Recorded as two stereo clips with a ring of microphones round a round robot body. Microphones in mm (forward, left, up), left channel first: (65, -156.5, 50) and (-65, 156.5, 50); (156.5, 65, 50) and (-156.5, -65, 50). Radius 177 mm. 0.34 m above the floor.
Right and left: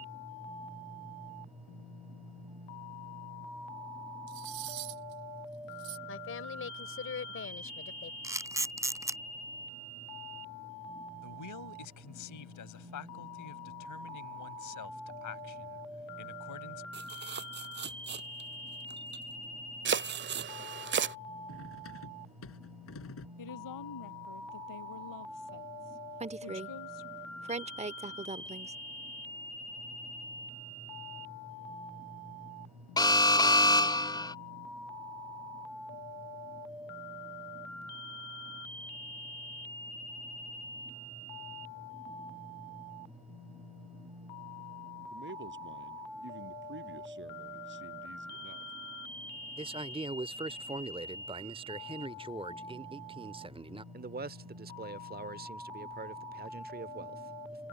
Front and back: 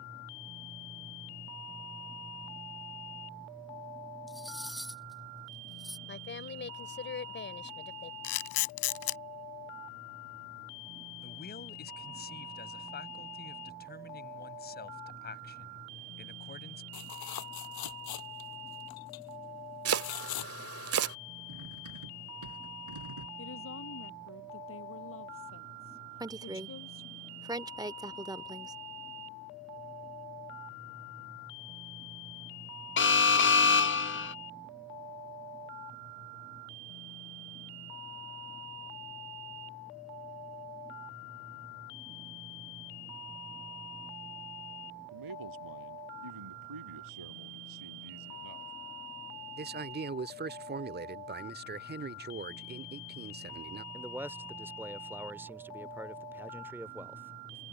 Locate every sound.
4.3 s cutlery clinking: 115° left
6.1 s a woman speaking: 25° right
8.2 s a camera shutter: 30° left
11.2 s a man speaking: 40° right
16.9 s tearing paper: 50° left
19.9 s chopping: 165° left
21.5 s cutlery clinking: 120° right
23.4 s a woman speaking: 30° right
26.2 s a woman speaking: 145° left
33.0 s an alarm: 5° left
45.1 s a man speaking: 170° left
49.6 s a man speaking: 175° left
53.9 s a man speaking: 125° left